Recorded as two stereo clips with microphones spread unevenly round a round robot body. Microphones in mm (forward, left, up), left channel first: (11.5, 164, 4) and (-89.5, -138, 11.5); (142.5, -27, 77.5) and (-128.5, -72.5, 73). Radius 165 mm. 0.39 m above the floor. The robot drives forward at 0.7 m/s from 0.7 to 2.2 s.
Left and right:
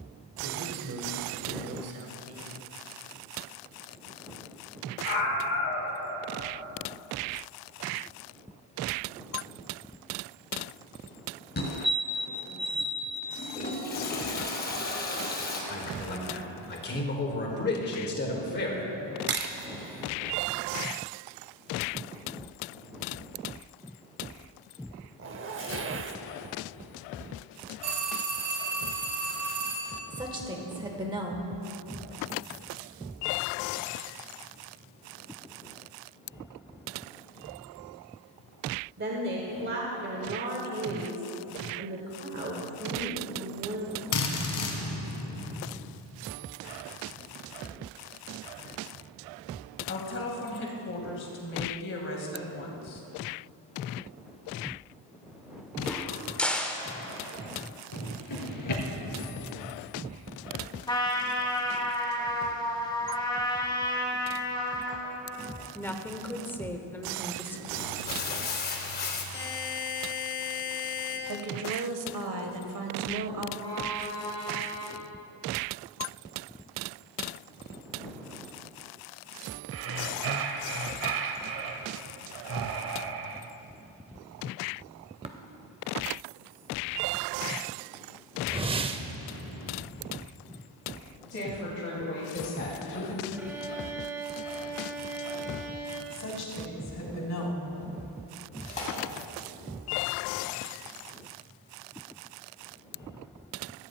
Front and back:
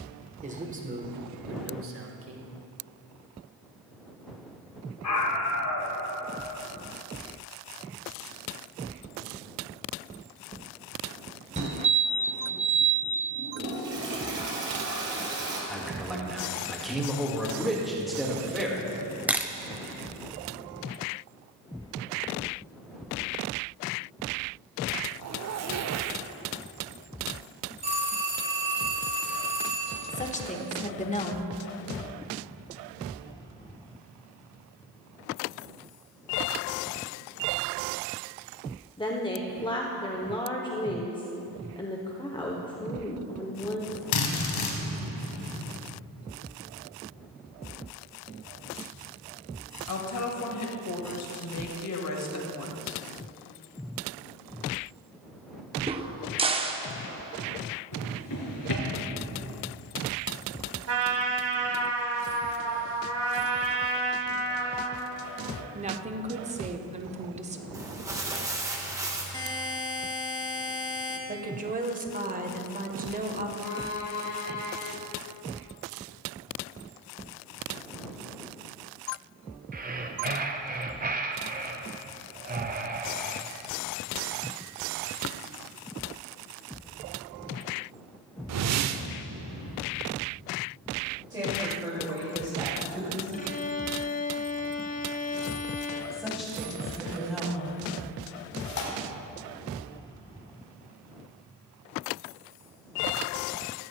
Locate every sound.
0.4 s a man speaking: 120° right, 1.4 m; by 2.5 s 150° right, 2 m
5.0 s a scream: 15° left, 1.8 m
11.6 s a fire alarm: 125° left, 4.5 m
13.3 s a toilet flushing: 135° left, 2.5 m
15.7 s a man speaking: 100° left, 1.7 m
19.3 s a camera shutter: 90° right, 0.9 m
25.2 s a zipper: 155° right, 0.7 m
27.8 s a phone ringing: 110° right, 5 m
30.1 s a woman speaking: 40° right, 1.3 m
39.0 s a woman speaking: 60° right, 1.2 m
44.1 s a drill: 25° left, 1.9 m
49.9 s a woman speaking: 20° left, 2 m
55.9 s a crack: 150° left, 1.1 m
57.9 s a drawer: 35° left, 3.5 m
60.9 s a trumpet: 150° left, 2 m
65.8 s a woman speaking: 150° left, 1.0 m
67.7 s crumpling: 115° left, 1.6 m
69.3 s a buzzer: 70° left, 1.5 m
71.3 s a woman speaking: 115° right, 1.7 m
73.6 s a violin: 5° right, 5 m
79.7 s breathing: 115° right, 1.1 m
85.2 s tapping: 35° right, 0.5 m
88.5 s a whoosh: straight behind, 0.6 m
91.3 s a woman speaking: 115° left, 2.5 m
93.3 s a violin: 25° right, 0.8 m
96.1 s a woman speaking: 100° left, 3.5 m
98.6 s tearing paper: 5° left, 3 m